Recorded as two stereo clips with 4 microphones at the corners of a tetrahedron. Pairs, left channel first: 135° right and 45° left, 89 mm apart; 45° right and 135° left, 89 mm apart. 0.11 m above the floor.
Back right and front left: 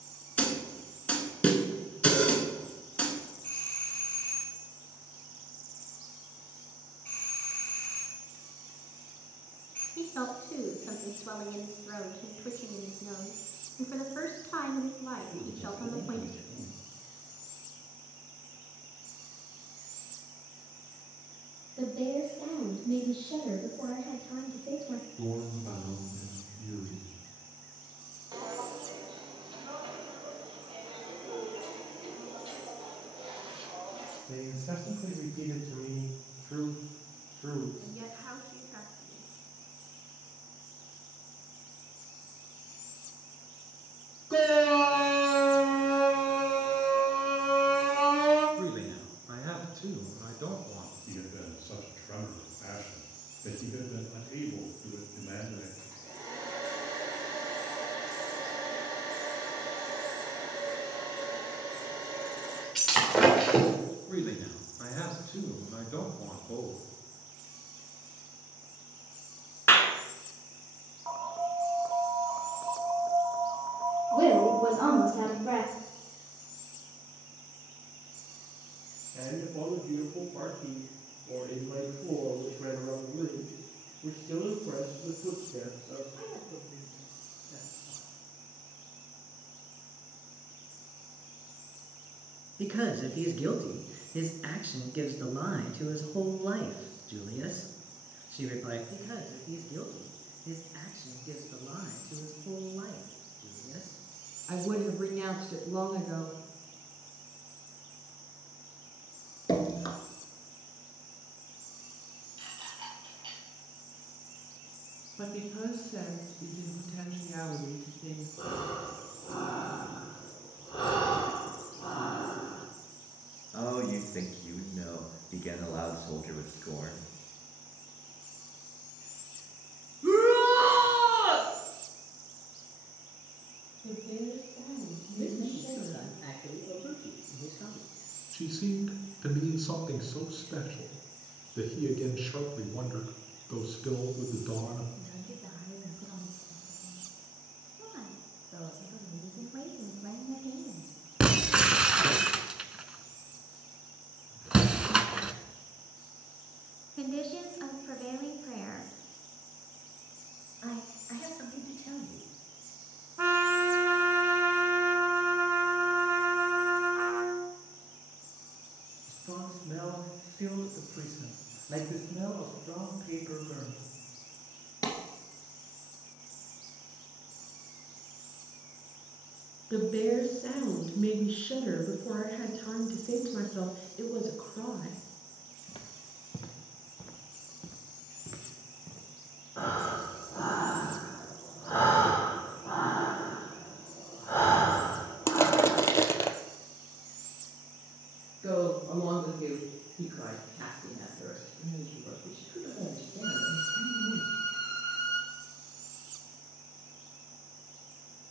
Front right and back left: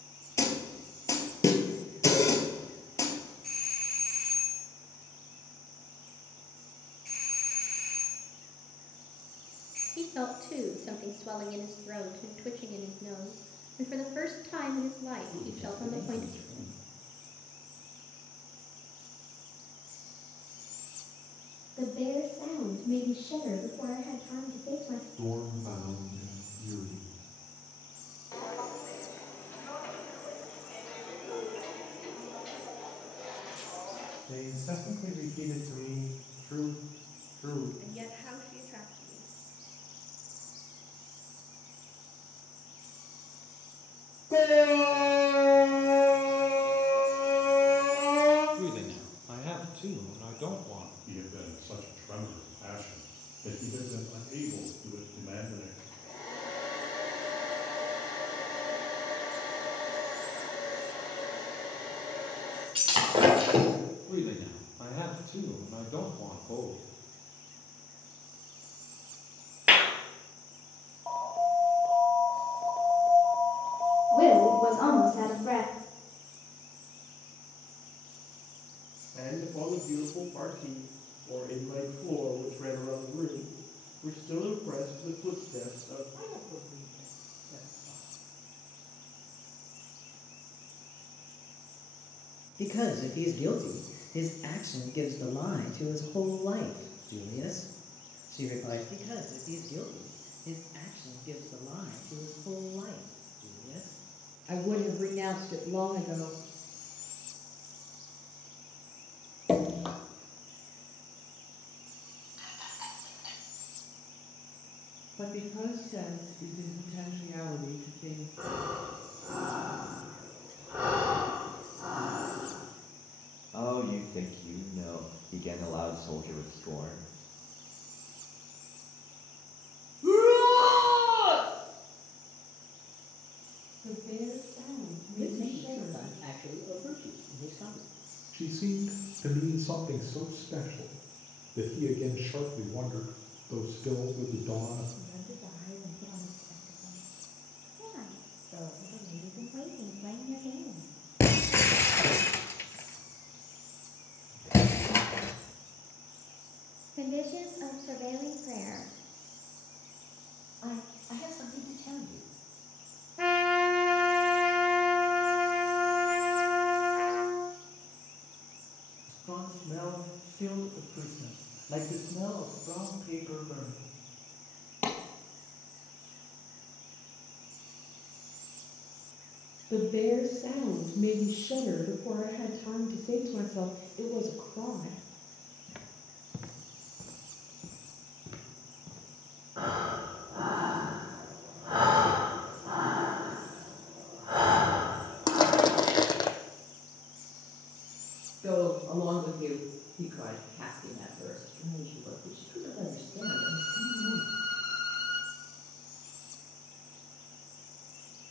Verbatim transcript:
He felt, too, something swelling in his throat and twitching in his nose, and for the first time in his life he felt on the point of... The bare sound made me shudder before I had time to fix my... Storm-bound and fury. They incessantly repeated to me, truth, truth. And yet how she attracted me. Really now, I have a tune, but I don't want... He had been such a tremor of passion that he had been unable to demand an... Really now, I have a tune, but I don't want both. Will was almost out of breath. And all the beautiful parquet, or inlaid floor which ran around the room, were still impressed with footsteps of... I have something to satisfy. Because if he is guilty, his action gives the lie to his whole life, Julius. She replied, because if he is guilty, his action gives the lie to his whole life, Julius. I would have renounced it long ago. But because sense is in potentiality to things... Oh, you think you know, began the loud soldier with scorn. The bare sound. This makes sometimes actually a virtue in his company. She seemed to mean something so special that he again sharply wondered, though still with the dawn of... Rubbed his eyes and put on his spectacles. Why? Those are the ladies in waiting playing their games. Conditions of prevailing prayer. I, I have something to tell you. A strong smell filled the prison, like the smell of brown paper burning. The bare sound made me shudder before I had time to say to myself it was a cry. Go along with you, he cried, casting at her a strange look which she could not understand at the same moment.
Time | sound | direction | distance
0.4 | a snare drum | 65° right | 1.2 m
3.4 | a doorbell | 125° right | 2.5 m
10.0 | a woman speaking | 150° right | 1.3 m
15.3 | a man speaking | 40° left | 5 m
21.8 | a woman speaking | 20° left | 4 m
25.2 | a man speaking | 95° left | 3 m
28.3 | footsteps | 5° left | 1.3 m
34.3 | a man speaking | 5° left | 4.5 m
37.8 | a woman speaking | 50° left | 1.5 m
44.3 | a shout | 60° right | 1.2 m
48.6 | a man speaking | 65° left | 1.5 m
51.1 | a man speaking | 170° right | 2.5 m
55.8 | a hair dryer | 5° right | 4 m
62.8 | breaking glass | 135° left | 3 m
64.1 | a man speaking | 80° right | 2.0 m
69.7 | a clap | 165° right | 1.0 m
71.1 | an alarm | 70° left | 0.9 m
74.1 | a woman speaking | straight ahead | 4.5 m
79.1 | a man speaking | 5° right | 3.5 m
86.1 | a woman speaking | 145° left | 2 m
92.6 | a man speaking | 15° right | 1.5 m
98.9 | a man speaking | 80° left | 1.5 m
104.5 | a woman speaking | 100° left | 1.1 m
109.5 | dripping | 140° right | 1.2 m
112.4 | dishes clattering | 60° left | 2.5 m
115.2 | a woman speaking | 70° right | 1.4 m
118.4 | breathing | 155° right | 3 m
123.5 | a man speaking | 80° right | 1.6 m
130.0 | a shout | 100° left | 1.8 m
133.8 | a woman speaking | 175° right | 3 m
135.1 | a man speaking | 170° right | 1.5 m
138.3 | a man speaking | 135° left | 1.9 m
145.0 | a woman speaking | 70° left | 1.8 m
151.2 | breaking glass | 25° right | 0.6 m
157.0 | a woman speaking | 150° left | 1.2 m
160.6 | a woman speaking | 85° right | 2.5 m
163.2 | a trumpet | 65° left | 0.9 m
169.1 | a man speaking | 5° left | 2.5 m
174.8 | a clap | 105° right | 1.5 m
179.7 | a woman speaking | 65° right | 1.7 m
185.7 | footsteps | 140° right | 1.5 m
189.6 | breathing | 160° left | 1.8 m
195.3 | crushing | 75° right | 0.7 m
198.4 | a woman speaking | 80° left | 2.5 m
203.2 | a violin | 85° right | 2 m